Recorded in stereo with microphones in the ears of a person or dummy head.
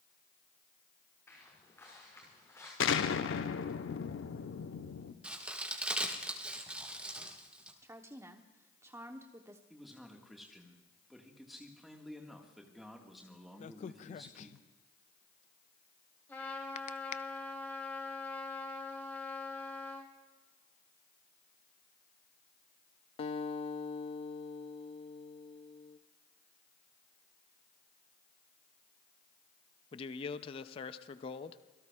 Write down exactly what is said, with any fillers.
Troutina, charmed with this... He was not a Christian, but he could see plainly enough that God was no longer Knuckle with crack. his people. Would you yield to the thirst for gold?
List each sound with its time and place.
1.3 s footsteps: 15° left (ahead or behind), 5 m
2.8 s an explosion: 70° left (ahead or behind), 0.9 m
5.2 s a crack: 5° right (ahead or behind), 1.8 m
7.8 s a woman speaking: 15° right (ahead or behind), 1.0 m
9.7 s a man speaking: centre (ahead or behind), 1.8 m
13.6 s a crack: 45° left (ahead or behind), 0.5 m
16.3 s a trumpet: 15° left (ahead or behind), 3 m
23.2 s a guitar: 35° left (ahead or behind), 0.5 m
29.9 s a man speaking: 35° left (ahead or behind), 0.6 m